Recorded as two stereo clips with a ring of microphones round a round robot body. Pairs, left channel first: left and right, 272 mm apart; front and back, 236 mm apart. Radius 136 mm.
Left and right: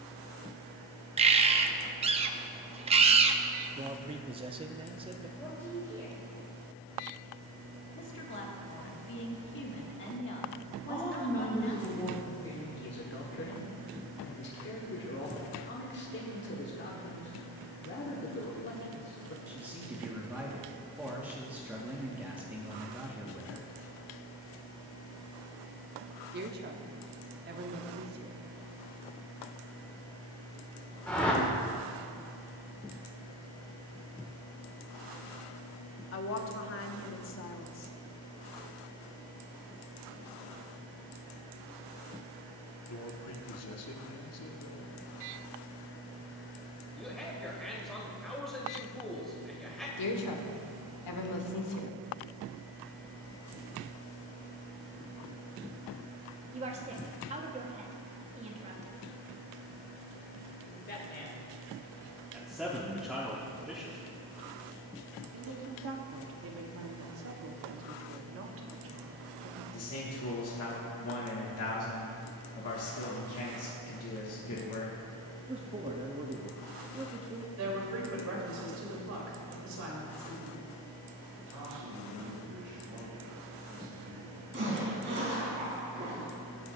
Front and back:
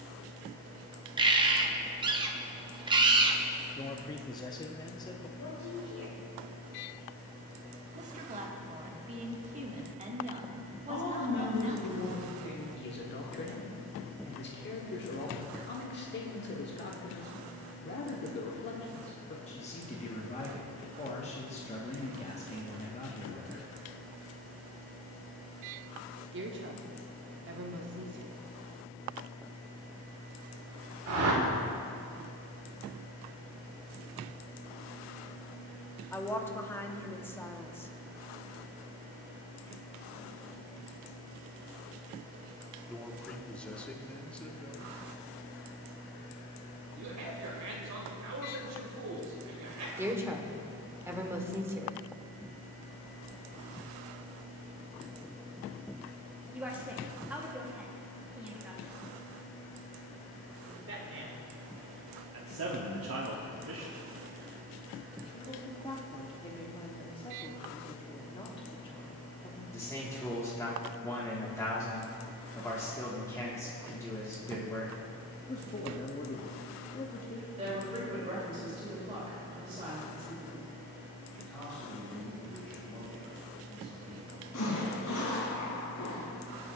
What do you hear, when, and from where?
1.2 s a bird: 130° right, 0.5 m
3.8 s a man speaking: 50° right, 0.6 m
5.4 s a woman speaking: 10° left, 3 m
8.0 s a woman speaking: 125° left, 1.7 m
10.9 s a woman speaking: 15° left, 2 m
12.8 s a man speaking: 40° left, 1.3 m
19.5 s a man speaking: 15° right, 1.2 m
26.3 s a woman speaking: 140° right, 1.0 m
31.1 s a whoosh: 175° left, 1.8 m
36.1 s a woman speaking: 80° left, 1.0 m
42.9 s a man speaking: 85° left, 1.4 m
47.0 s a man speaking: straight behind, 2 m
50.0 s a woman speaking: 100° left, 1.5 m
56.5 s a woman speaking: 105° right, 1.0 m
60.6 s a man speaking: 145° left, 2.0 m
62.3 s a man speaking: straight behind, 1.0 m
65.3 s a woman speaking: 65° right, 1.1 m
69.7 s a man speaking: 75° left, 1.6 m
75.4 s a man speaking: 35° right, 0.8 m
77.6 s a woman speaking: 115° right, 3 m
81.5 s a man speaking: 85° right, 3.5 m
84.5 s a zipper: 40° right, 3 m